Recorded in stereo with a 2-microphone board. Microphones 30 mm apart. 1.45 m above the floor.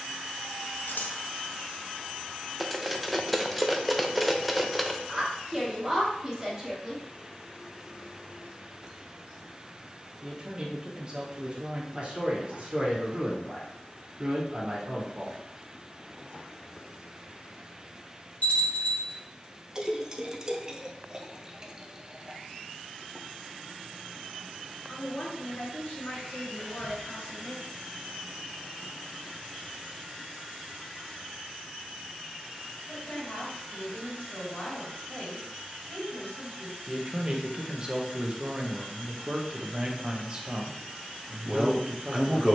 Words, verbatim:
Here you are, he said cheerfully. The attorney betook himself to his drawing. My story is the story of a ruined life, ruined by my own fault. On the one hand, I think she might save your war if costs her minutes. But perhaps living in so wild a place, the attorney betook himself to his drawing room, and the clerk to the bank behind the stump. Well, I will go.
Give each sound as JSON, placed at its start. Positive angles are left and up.
{"t": 0.9, "sound": "scissors", "side_deg": 80, "distance_m": 0.7}
{"t": 2.6, "sound": "cutlery clinking", "side_deg": 0, "distance_m": 0.6}
{"t": 5.1, "sound": "a woman speaking", "side_deg": -20, "distance_m": 1.5}
{"t": 10.2, "sound": "a man speaking", "side_deg": -25, "distance_m": 1.4}
{"t": 11.9, "sound": "a man speaking", "side_deg": -35, "distance_m": 1.7}
{"t": 18.4, "sound": "a bell", "side_deg": 55, "distance_m": 3.0}
{"t": 19.8, "sound": "a splash", "side_deg": -20, "distance_m": 0.7}
{"t": 24.9, "sound": "a woman speaking", "side_deg": 60, "distance_m": 3.5}
{"t": 26.6, "sound": "whispering", "side_deg": 5, "distance_m": 3.5}
{"t": 32.9, "sound": "a woman speaking", "side_deg": 70, "distance_m": 3.5}
{"t": 36.9, "sound": "a man speaking", "side_deg": -25, "distance_m": 1.2}
{"t": 41.5, "sound": "a man speaking", "side_deg": -20, "distance_m": 0.8}